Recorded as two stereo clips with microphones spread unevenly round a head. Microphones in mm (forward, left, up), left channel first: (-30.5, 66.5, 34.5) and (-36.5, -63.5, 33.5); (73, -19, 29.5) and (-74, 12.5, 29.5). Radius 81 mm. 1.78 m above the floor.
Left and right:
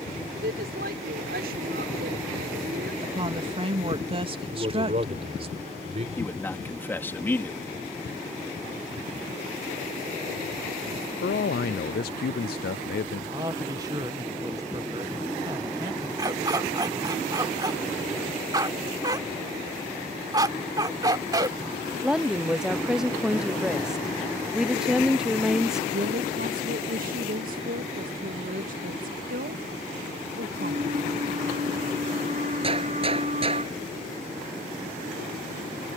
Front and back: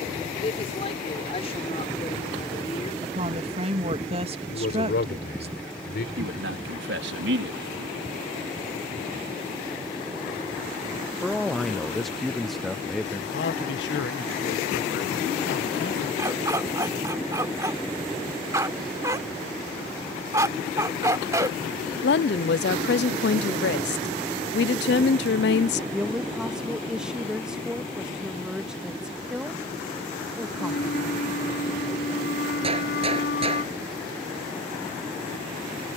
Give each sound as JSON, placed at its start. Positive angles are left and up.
{"t": 0.3, "sound": "a woman speaking", "azimuth_deg": -65}
{"t": 3.0, "sound": "a woman speaking", "azimuth_deg": -140}
{"t": 4.5, "sound": "a man speaking", "azimuth_deg": -40}
{"t": 6.2, "sound": "a man speaking", "azimuth_deg": 160}
{"t": 11.2, "sound": "a man speaking", "azimuth_deg": 75}
{"t": 13.3, "sound": "a man speaking", "azimuth_deg": -25}
{"t": 16.2, "sound": "a dog barking", "azimuth_deg": -135}
{"t": 22.0, "sound": "a woman speaking", "azimuth_deg": -5}
{"t": 25.9, "sound": "a woman speaking", "azimuth_deg": -105}
{"t": 30.6, "sound": "a flute", "azimuth_deg": -40}
{"t": 32.6, "sound": "a gunshot", "azimuth_deg": -140}